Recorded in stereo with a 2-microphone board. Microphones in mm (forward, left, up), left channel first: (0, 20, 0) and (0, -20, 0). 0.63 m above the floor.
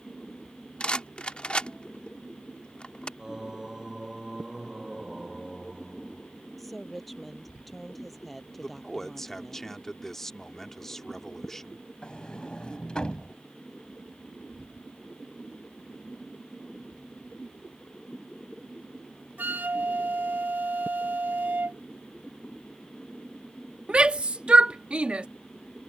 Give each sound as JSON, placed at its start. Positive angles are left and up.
{"t": 0.8, "sound": "a rattle", "side_deg": 30}
{"t": 3.2, "sound": "singing", "side_deg": -15}
{"t": 6.6, "sound": "a woman speaking", "side_deg": 0}
{"t": 8.6, "sound": "a man speaking", "side_deg": 10}
{"t": 12.0, "sound": "a sliding door", "side_deg": 25}
{"t": 19.4, "sound": "a flute", "side_deg": -55}
{"t": 23.9, "sound": "a shout", "side_deg": -30}